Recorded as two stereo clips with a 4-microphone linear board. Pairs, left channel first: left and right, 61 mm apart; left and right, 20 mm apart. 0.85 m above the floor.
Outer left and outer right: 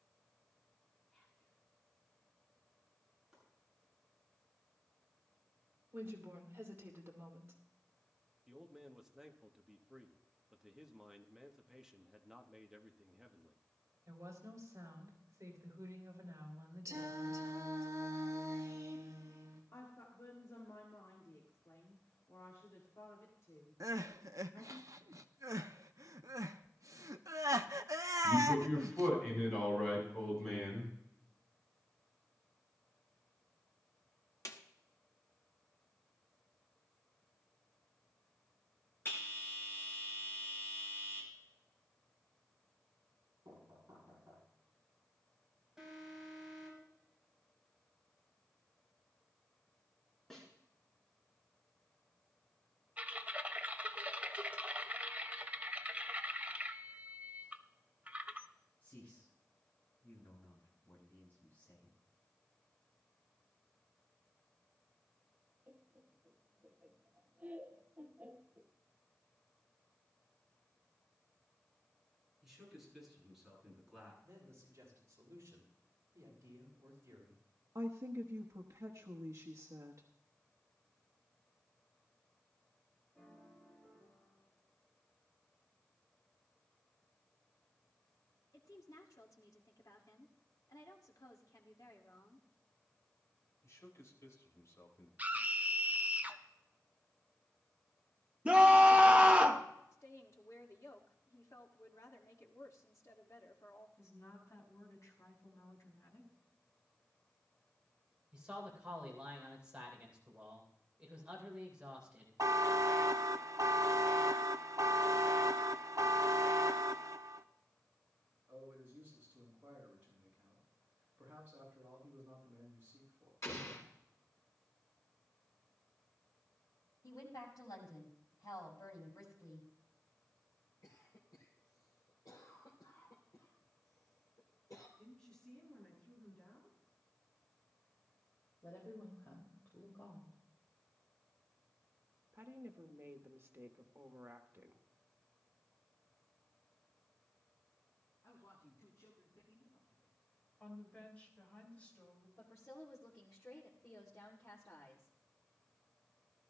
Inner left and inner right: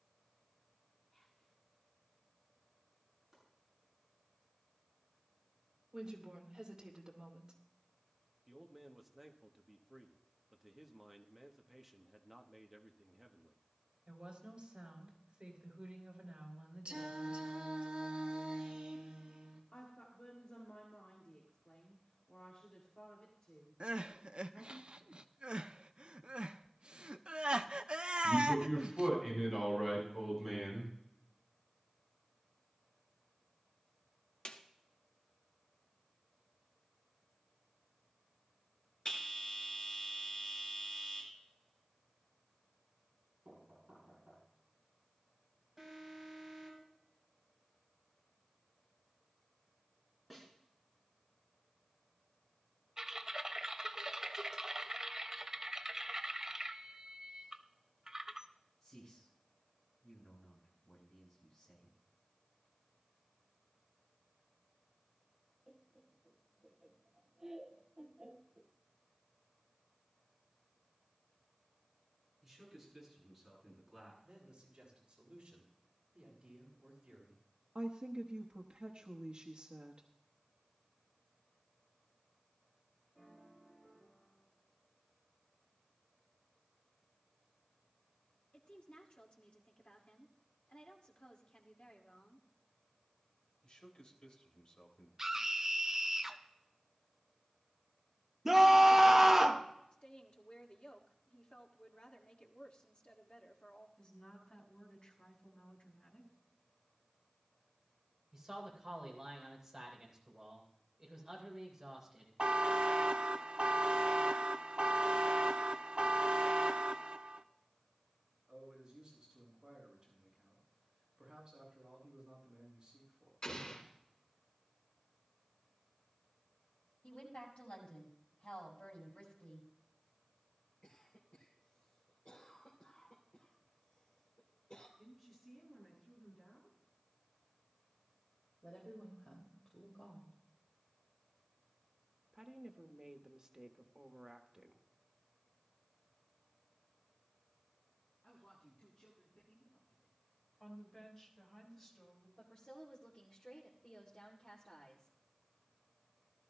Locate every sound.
1.1 s whispering: 10° left (ahead or behind), 2.0 m
3.3 s chopping: 10° right (ahead or behind), 6.5 m
5.9 s a woman speaking: 40° right (ahead or behind), 2.5 m
8.5 s a man speaking: 10° right (ahead or behind), 1.0 m
14.1 s a woman speaking: 55° right (ahead or behind), 3.5 m
16.9 s singing: 60° right (ahead or behind), 1.8 m
19.7 s a woman speaking: 55° left (ahead or behind), 2 m
23.8 s crying: 60° right (ahead or behind), 0.5 m
28.2 s a man speaking: 10° left (ahead or behind), 7.5 m
34.5 s a snare drum: 60° left (ahead or behind), 1.0 m
39.0 s a bell: 40° left (ahead or behind), 5.5 m
43.5 s knocking: 60° right (ahead or behind), 8.5 m
45.8 s an alarm: 5° right (ahead or behind), 4 m
50.3 s a snare drum: 5° left (ahead or behind), 4.5 m
53.0 s typing on a keyboard: 20° right (ahead or behind), 0.7 m
58.8 s a man speaking: 25° left (ahead or behind), 7.5 m
65.7 s laughter: 25° right (ahead or behind), 0.9 m
72.4 s a man speaking: 5° right (ahead or behind), 7.5 m
74.2 s a man speaking: 45° right (ahead or behind), 5.5 m
77.8 s a woman speaking: 65° right (ahead or behind), 1.0 m
83.2 s a piano: 5° left (ahead or behind), 7 m
88.5 s a woman speaking: 70° left (ahead or behind), 2 m
93.6 s a man speaking: 50° left (ahead or behind), 4 m
95.2 s a scream: 30° right (ahead or behind), 0.9 m
98.5 s a scream: 20° right (ahead or behind), 1.1 m
99.9 s a woman speaking: 55° left (ahead or behind), 1.7 m
104.0 s a woman speaking: 55° left (ahead or behind), 5 m
108.3 s a man speaking: 15° right (ahead or behind), 3.5 m
112.4 s a buzzer: 60° right (ahead or behind), 0.5 m
118.5 s a man speaking: 30° right (ahead or behind), 7.5 m
123.4 s an explosion: 50° left (ahead or behind), 3 m
127.0 s a woman speaking: 70° left (ahead or behind), 5.5 m
130.8 s a cough: 80° left, 3 m
135.0 s a woman speaking: 10° left (ahead or behind), 8.5 m
138.6 s a woman speaking: 35° left (ahead or behind), 4 m
142.3 s a woman speaking: 40° right (ahead or behind), 1.2 m
148.2 s a man speaking: 60° left (ahead or behind), 7 m
150.6 s a woman speaking: 25° left (ahead or behind), 4.5 m
152.4 s a woman speaking: 55° left (ahead or behind), 2.5 m